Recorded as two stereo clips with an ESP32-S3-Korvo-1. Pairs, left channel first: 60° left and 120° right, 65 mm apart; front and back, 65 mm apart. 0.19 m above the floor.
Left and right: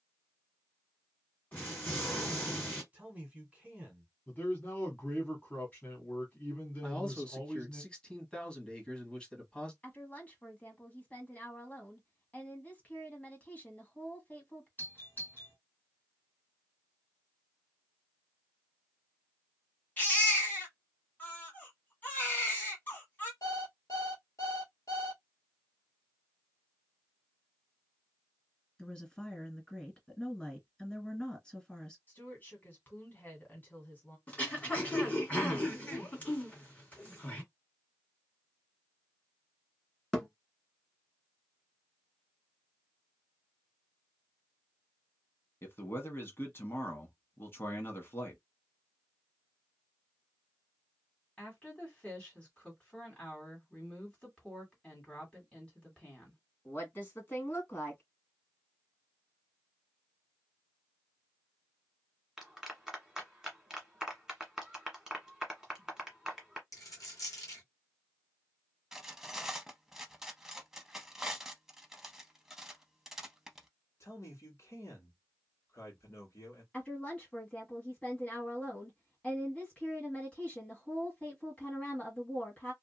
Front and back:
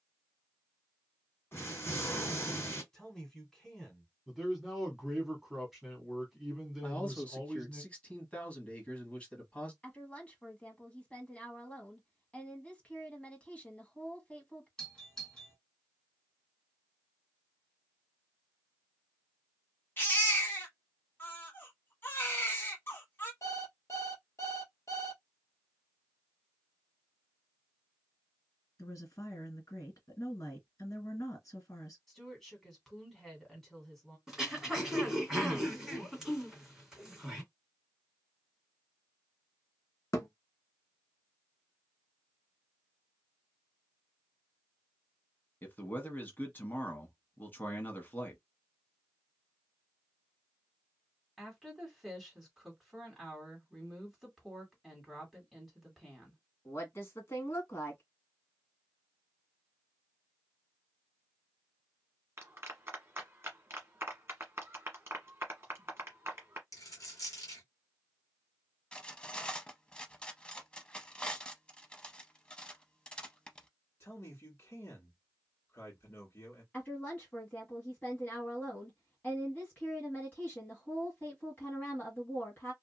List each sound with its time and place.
1.5 s an explosion: 15° left, 2 m
2.9 s a man speaking: 75° right, 1.5 m
4.3 s a man speaking: 95° left, 1.2 m
6.8 s a man speaking: 20° left, 1.2 m
9.8 s a woman speaking: 40° left, 1.2 m
14.8 s a doorbell: 70° left, 2.5 m
20.0 s a baby crying: 25° left, 1.4 m
23.4 s an alarm clock: 35° left, 1.5 m
28.8 s a woman speaking: 10° right, 2 m
32.1 s a woman speaking: 85° left, 1.4 m
34.3 s throat clearing: 105° left, 1.8 m
40.1 s a thud: 20° right, 1.1 m
45.6 s a man speaking: 40° left, 1.2 m
51.4 s a woman speaking: 90° left, 1.5 m
56.6 s a woman speaking: 20° left, 1.6 m
62.4 s a clap: 160° left, 1.3 m
66.7 s a dropped coin: 30° left, 1.6 m
68.9 s cutlery clinking: 45° right, 0.6 m
74.0 s a man speaking: 35° left, 1.7 m
76.7 s a woman speaking: 20° left, 1.5 m